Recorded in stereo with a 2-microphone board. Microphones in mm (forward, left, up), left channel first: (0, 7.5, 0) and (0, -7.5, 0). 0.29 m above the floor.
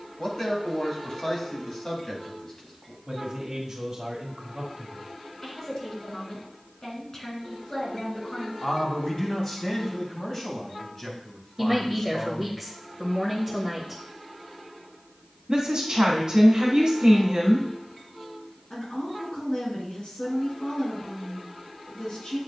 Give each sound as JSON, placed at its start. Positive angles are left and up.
{"t": 0.2, "sound": "a man speaking", "side_deg": 35, "distance_m": 2.5}
{"t": 3.0, "sound": "a man speaking", "side_deg": -25, "distance_m": 1.8}
{"t": 5.4, "sound": "a woman speaking", "side_deg": 35, "distance_m": 2.5}
{"t": 8.6, "sound": "a man speaking", "side_deg": 25, "distance_m": 2.0}
{"t": 11.6, "sound": "a woman speaking", "side_deg": -5, "distance_m": 1.2}
{"t": 15.5, "sound": "a woman speaking", "side_deg": -45, "distance_m": 2.0}
{"t": 18.7, "sound": "a woman speaking", "side_deg": 55, "distance_m": 3.0}